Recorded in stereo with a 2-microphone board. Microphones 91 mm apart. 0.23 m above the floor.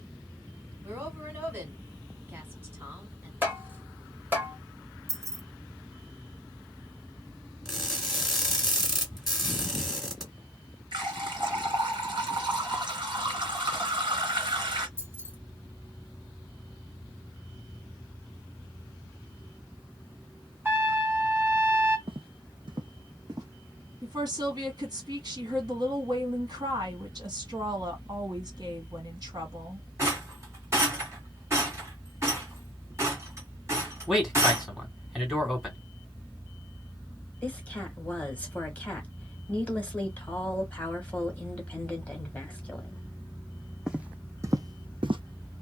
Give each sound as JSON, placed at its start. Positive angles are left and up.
{"t": 0.8, "sound": "a woman speaking", "side_deg": -25, "distance_m": 1.6}
{"t": 3.4, "sound": "tapping", "side_deg": -20, "distance_m": 1.8}
{"t": 5.1, "sound": "keys jangling", "side_deg": -40, "distance_m": 0.9}
{"t": 7.7, "sound": "crushing", "side_deg": -5, "distance_m": 1.8}
{"t": 10.9, "sound": "a running tap", "side_deg": -55, "distance_m": 2.0}
{"t": 15.0, "sound": "keys jangling", "side_deg": -25, "distance_m": 1.5}
{"t": 20.6, "sound": "a trumpet", "side_deg": -25, "distance_m": 1.0}
{"t": 22.1, "sound": "footsteps", "side_deg": -75, "distance_m": 0.6}
{"t": 24.0, "sound": "a woman speaking", "side_deg": -50, "distance_m": 1.8}
{"t": 30.0, "sound": "a rattle", "side_deg": -30, "distance_m": 2.0}
{"t": 34.1, "sound": "a man speaking", "side_deg": -5, "distance_m": 2.0}
{"t": 37.4, "sound": "a woman speaking", "side_deg": 15, "distance_m": 1.4}
{"t": 43.9, "sound": "footsteps", "side_deg": -10, "distance_m": 0.6}